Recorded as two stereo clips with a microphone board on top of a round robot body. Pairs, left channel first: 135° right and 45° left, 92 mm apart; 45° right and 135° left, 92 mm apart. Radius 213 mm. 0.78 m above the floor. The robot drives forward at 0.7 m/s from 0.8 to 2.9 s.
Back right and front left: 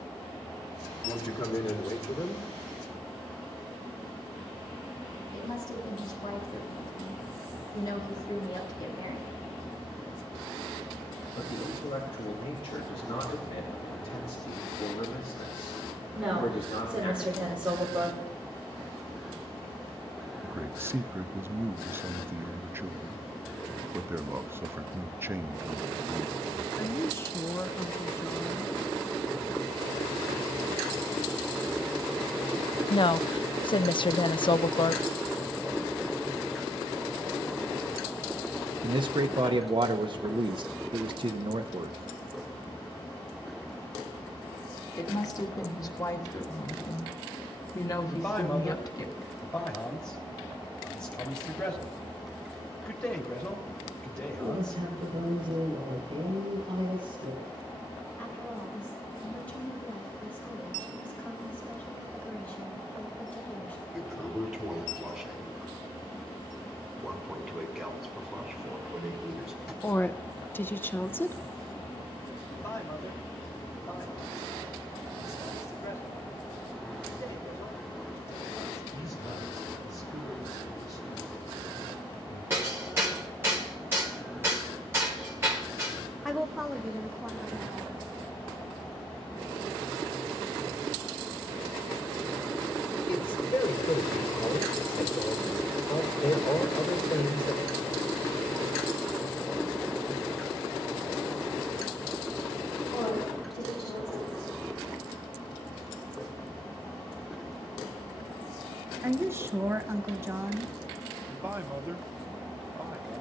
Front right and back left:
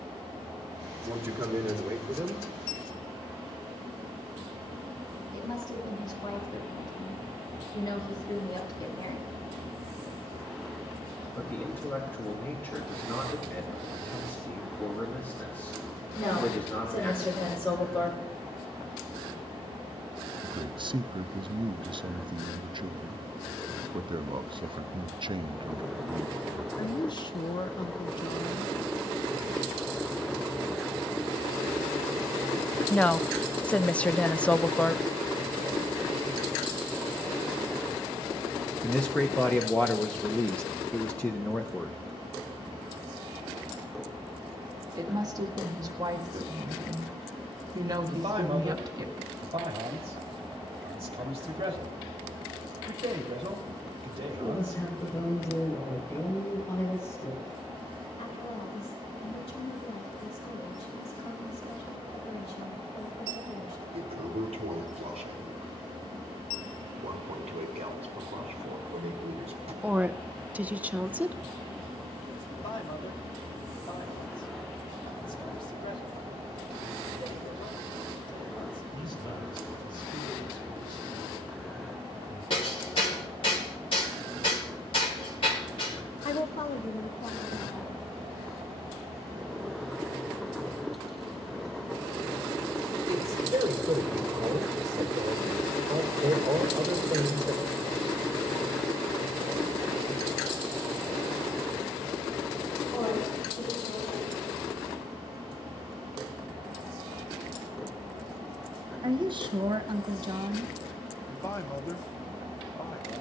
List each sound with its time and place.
1.1 s a man speaking: 165° right, 2.5 m; by 2.5 s 170° right, 3.5 m
5.3 s a woman speaking: 90° right, 7 m
11.3 s a man speaking: 115° right, 3 m
16.1 s a woman speaking: 35° right, 3.5 m
20.4 s a man speaking: 110° left, 0.6 m
26.8 s a woman speaking: 75° right, 0.9 m
32.9 s a woman speaking: 120° right, 0.7 m
38.8 s a man speaking: 30° left, 1.0 m
45.0 s a woman speaking: straight behind, 2 m
48.1 s a man speaking: 165° left, 2 m
54.4 s a woman speaking: 20° left, 5.5 m
58.2 s a woman speaking: 65° right, 2.5 m
63.9 s a toilet flushing: 135° left, 1.1 m
69.8 s a woman speaking: 170° right, 0.8 m
72.5 s a man speaking: 75° right, 2.5 m
78.9 s a man speaking: 85° right, 8 m
82.5 s hammering: 20° right, 0.5 m
86.2 s a woman speaking: 45° right, 1.6 m
93.1 s a man speaking: 170° right, 3.5 m
102.9 s a woman speaking: 90° right, 7 m
109.0 s a woman speaking: 110° left, 1.2 m
111.3 s a man speaking: 10° right, 1.0 m